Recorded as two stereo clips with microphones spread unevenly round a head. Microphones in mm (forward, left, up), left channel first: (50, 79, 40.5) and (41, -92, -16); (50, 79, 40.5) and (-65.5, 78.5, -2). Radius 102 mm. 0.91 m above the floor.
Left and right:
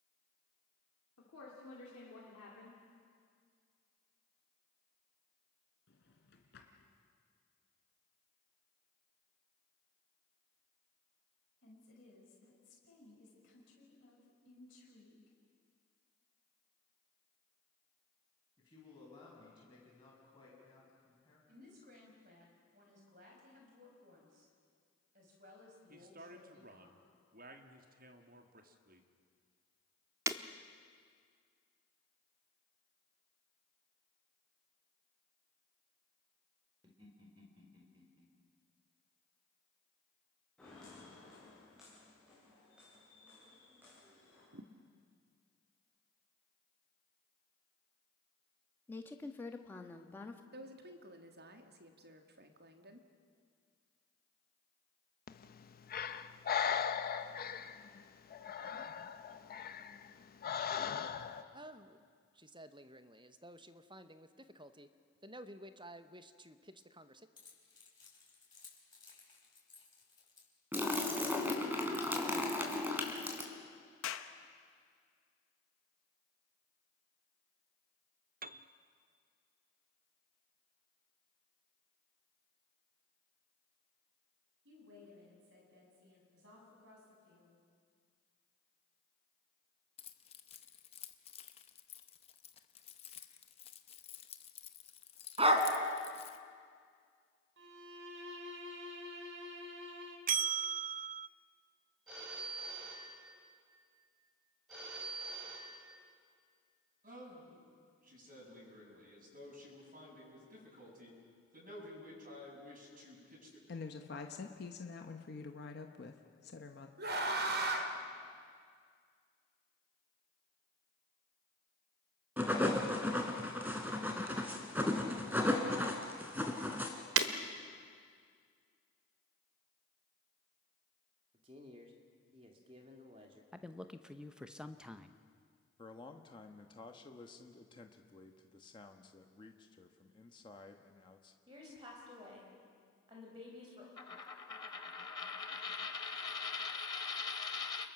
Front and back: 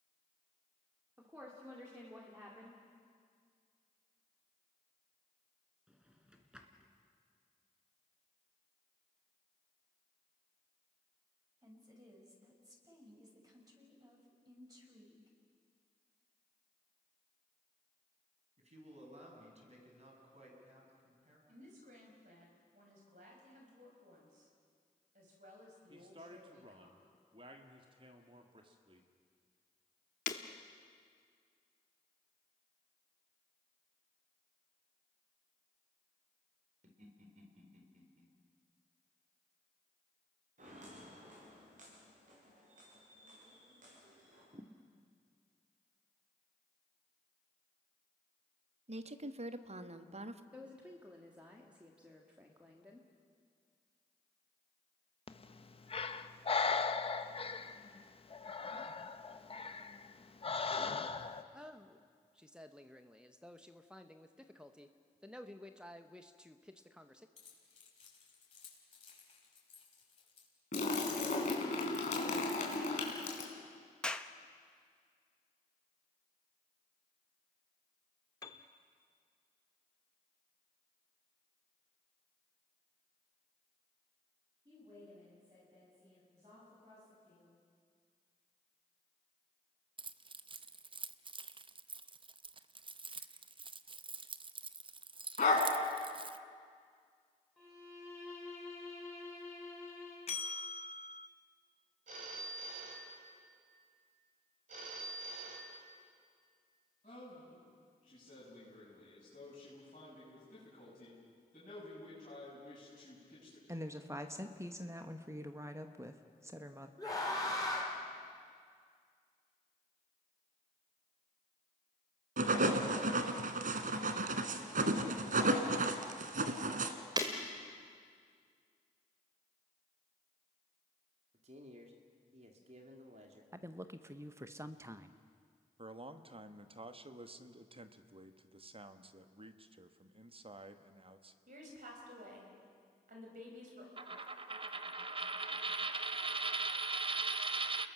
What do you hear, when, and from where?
1.2 s a woman speaking: 110° left, 3 m
5.9 s a drawer: 95° left, 3 m
11.6 s a woman speaking: 125° left, 6.5 m
18.6 s a man speaking: 155° left, 6.5 m
21.5 s a woman speaking: 145° right, 4.5 m
25.9 s a man speaking: 130° right, 1.5 m
30.3 s breaking glass: 15° right, 1.0 m
36.8 s laughter: 160° right, 3.5 m
40.6 s footsteps: 170° left, 8.5 m; by 44.4 s 175° right, 12 m
44.5 s a thud: 120° right, 1.0 m
48.9 s a woman speaking: 175° left, 1.1 m
50.5 s a woman speaking: 105° right, 1.7 m
55.3 s breathing: 50° left, 1.0 m
61.5 s a man speaking: 120° right, 0.8 m
67.4 s keys jangling: 25° left, 5 m
70.7 s a splash: 10° right, 3.5 m
74.0 s a clap: 95° left, 1.1 m
78.4 s a piano: 45° right, 0.7 m
84.7 s a woman speaking: 110° right, 7.5 m
90.0 s keys jangling: 155° left, 0.7 m
95.4 s a dog barking: 30° right, 2.5 m
97.6 s a violin: 85° right, 3 m
100.3 s a bell: 60° right, 0.5 m
102.1 s a phone ringing: straight behind, 4 m
107.0 s a man speaking: 55° right, 8 m
113.7 s a woman speaking: 130° left, 1.1 m
117.0 s a scream: 75° right, 3.5 m
122.4 s writing: 175° left, 1.5 m
127.2 s breaking glass: 100° right, 1.4 m
131.3 s a man speaking: 150° right, 2 m
133.5 s a man speaking: 155° right, 0.8 m
135.8 s a man speaking: 160° left, 1.2 m
141.5 s a woman speaking: 160° right, 4.5 m
144.0 s a dropped coin: 130° left, 0.9 m